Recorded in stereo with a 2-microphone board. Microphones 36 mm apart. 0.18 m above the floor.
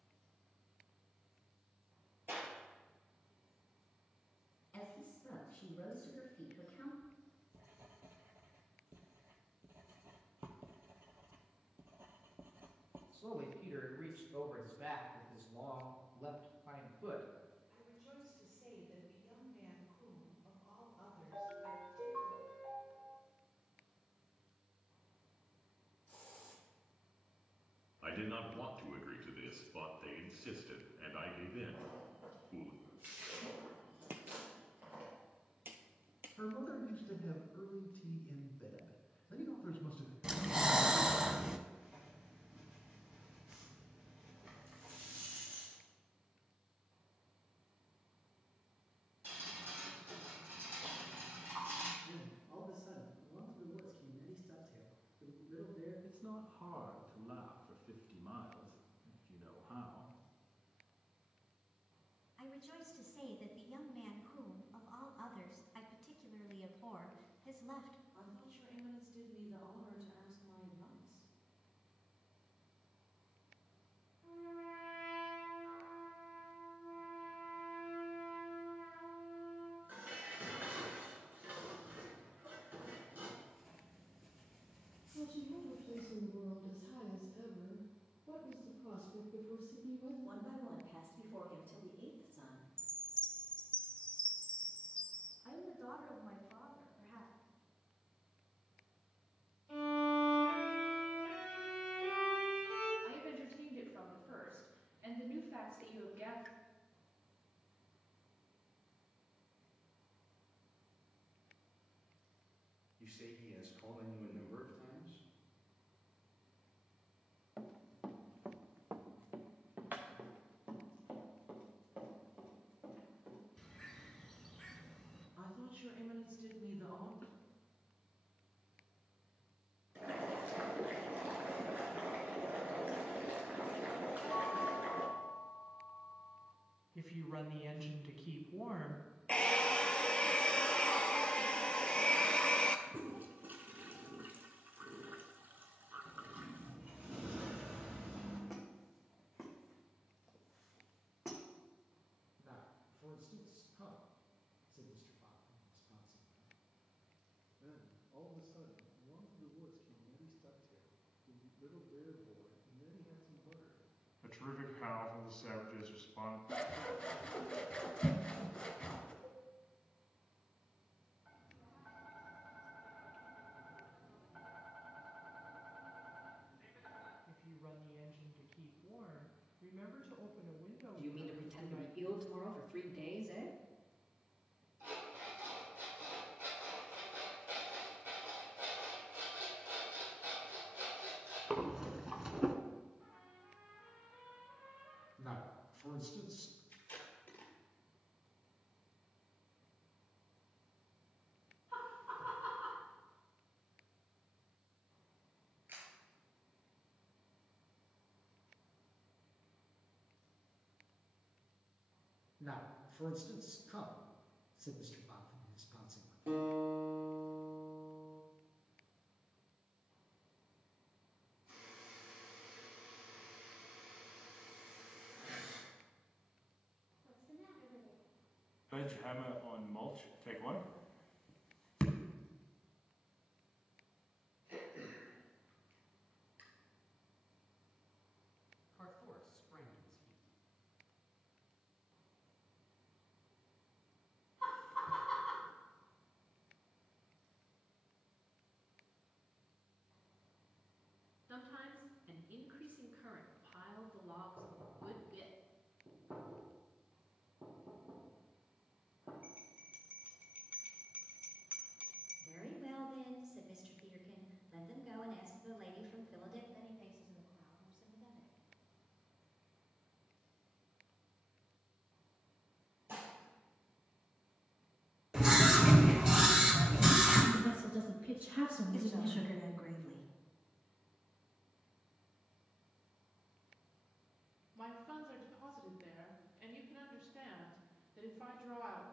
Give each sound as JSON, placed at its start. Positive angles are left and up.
{"t": 2.3, "sound": "a clap", "side_deg": -75, "distance_m": 3.0}
{"t": 4.7, "sound": "a woman speaking", "side_deg": 40, "distance_m": 2.0}
{"t": 7.0, "sound": "writing", "side_deg": -85, "distance_m": 1.0}
{"t": 13.1, "sound": "a man speaking", "side_deg": -50, "distance_m": 3.5}
{"t": 17.7, "sound": "a woman speaking", "side_deg": -10, "distance_m": 3.5}
{"t": 21.3, "sound": "a ringtone", "side_deg": -55, "distance_m": 1.6}
{"t": 26.1, "sound": "a hiss", "side_deg": 45, "distance_m": 2.0}
{"t": 28.0, "sound": "a man speaking", "side_deg": -25, "distance_m": 1.6}
{"t": 31.7, "sound": "a splash", "side_deg": -55, "distance_m": 4.0}
{"t": 34.1, "sound": "chopping", "side_deg": -75, "distance_m": 0.8}
{"t": 36.4, "sound": "a man speaking", "side_deg": 40, "distance_m": 2.0}
{"t": 40.2, "sound": "breathing", "side_deg": -20, "distance_m": 0.6}
{"t": 41.7, "sound": "writing", "side_deg": -30, "distance_m": 3.5}
{"t": 44.7, "sound": "a rattle", "side_deg": -85, "distance_m": 3.5}
{"t": 49.2, "sound": "dripping", "side_deg": -75, "distance_m": 3.0}
{"t": 52.0, "sound": "a man speaking", "side_deg": -25, "distance_m": 2.5}
{"t": 56.0, "sound": "a man speaking", "side_deg": -40, "distance_m": 1.5}
{"t": 62.4, "sound": "a woman speaking", "side_deg": 0, "distance_m": 1.3}
{"t": 68.1, "sound": "a woman speaking", "side_deg": -25, "distance_m": 3.5}
{"t": 74.2, "sound": "a trumpet", "side_deg": -65, "distance_m": 4.0}
{"t": 79.9, "sound": "dishes clattering", "side_deg": -50, "distance_m": 1.6}
{"t": 83.4, "sound": "writing", "side_deg": -5, "distance_m": 2.5}
{"t": 85.1, "sound": "a woman speaking", "side_deg": -60, "distance_m": 4.0}
{"t": 90.2, "sound": "a woman speaking", "side_deg": -70, "distance_m": 3.5}
{"t": 92.8, "sound": "a chime", "side_deg": 30, "distance_m": 0.6}
{"t": 95.5, "sound": "a woman speaking", "side_deg": -15, "distance_m": 1.8}
{"t": 99.7, "sound": "a violin", "side_deg": -20, "distance_m": 4.0}
{"t": 103.0, "sound": "a woman speaking", "side_deg": -70, "distance_m": 3.5}
{"t": 106.5, "sound": "a pop", "side_deg": 20, "distance_m": 0.7}
{"t": 113.0, "sound": "a man speaking", "side_deg": -25, "distance_m": 4.0}
{"t": 117.6, "sound": "running footsteps", "side_deg": 0, "distance_m": 1.5}
{"t": 123.6, "sound": "a bird", "side_deg": 5, "distance_m": 1.4}
{"t": 125.4, "sound": "a woman speaking", "side_deg": -40, "distance_m": 2.5}
{"t": 127.2, "sound": "a snare drum", "side_deg": 55, "distance_m": 0.9}
{"t": 129.9, "sound": "boiling", "side_deg": -50, "distance_m": 1.9}
{"t": 134.1, "sound": "a chime", "side_deg": 15, "distance_m": 1.2}
{"t": 136.9, "sound": "a woman speaking", "side_deg": -5, "distance_m": 1.1}
{"t": 139.3, "sound": "a hair dryer", "side_deg": 30, "distance_m": 0.6}
{"t": 142.9, "sound": "a toilet flushing", "side_deg": -60, "distance_m": 0.8}
{"t": 146.1, "sound": "a sliding door", "side_deg": -45, "distance_m": 2.5}
{"t": 148.5, "sound": "a squeak", "side_deg": -5, "distance_m": 2.0}
{"t": 152.4, "sound": "a man speaking", "side_deg": -45, "distance_m": 1.7}
{"t": 157.6, "sound": "a man speaking", "side_deg": -45, "distance_m": 2.5}
{"t": 164.2, "sound": "a man speaking", "side_deg": 20, "distance_m": 1.0}
{"t": 166.5, "sound": "scissors", "side_deg": 25, "distance_m": 1.3}
{"t": 169.2, "sound": "a cowbell", "side_deg": -85, "distance_m": 3.0}
{"t": 171.2, "sound": "tapping", "side_deg": -15, "distance_m": 2.0}
{"t": 177.3, "sound": "a woman speaking", "side_deg": -30, "distance_m": 1.1}
{"t": 181.0, "sound": "a man speaking", "side_deg": -10, "distance_m": 3.0}
{"t": 184.8, "sound": "an alarm clock", "side_deg": -80, "distance_m": 3.5}
{"t": 191.5, "sound": "breathing", "side_deg": -20, "distance_m": 0.8}
{"t": 193.0, "sound": "a trumpet", "side_deg": -65, "distance_m": 3.0}
{"t": 195.2, "sound": "a man speaking", "side_deg": -5, "distance_m": 1.7}
{"t": 196.7, "sound": "tape being pulled", "side_deg": 50, "distance_m": 1.9}
{"t": 201.7, "sound": "laughter", "side_deg": -50, "distance_m": 1.8}
{"t": 205.7, "sound": "a camera shutter", "side_deg": -70, "distance_m": 1.7}
{"t": 212.4, "sound": "a man speaking", "side_deg": -15, "distance_m": 2.0}
{"t": 216.3, "sound": "a guitar", "side_deg": -65, "distance_m": 3.5}
{"t": 221.5, "sound": "a buzzer", "side_deg": -40, "distance_m": 4.0}
{"t": 227.0, "sound": "a woman speaking", "side_deg": -20, "distance_m": 3.5}
{"t": 228.7, "sound": "hammering", "side_deg": 25, "distance_m": 0.8}
{"t": 234.5, "sound": "throat clearing", "side_deg": -50, "distance_m": 1.9}
{"t": 238.7, "sound": "a man speaking", "side_deg": 15, "distance_m": 1.6}
{"t": 244.4, "sound": "laughter", "side_deg": 10, "distance_m": 1.1}
{"t": 251.3, "sound": "a woman speaking", "side_deg": -55, "distance_m": 2.0}
{"t": 254.4, "sound": "knocking", "side_deg": -70, "distance_m": 3.5}
{"t": 259.2, "sound": "a bell", "side_deg": -45, "distance_m": 1.0}
{"t": 262.2, "sound": "a woman speaking", "side_deg": -20, "distance_m": 3.0}
{"t": 266.5, "sound": "a woman speaking", "side_deg": -25, "distance_m": 2.5}
{"t": 272.9, "sound": "dishes clattering", "side_deg": -65, "distance_m": 3.0}
{"t": 275.1, "sound": "a scream", "side_deg": -25, "distance_m": 3.0}
{"t": 277.3, "sound": "a woman speaking", "side_deg": -40, "distance_m": 3.5}
{"t": 278.7, "sound": "a woman speaking", "side_deg": 10, "distance_m": 1.6}
{"t": 284.6, "sound": "a woman speaking", "side_deg": -25, "distance_m": 3.5}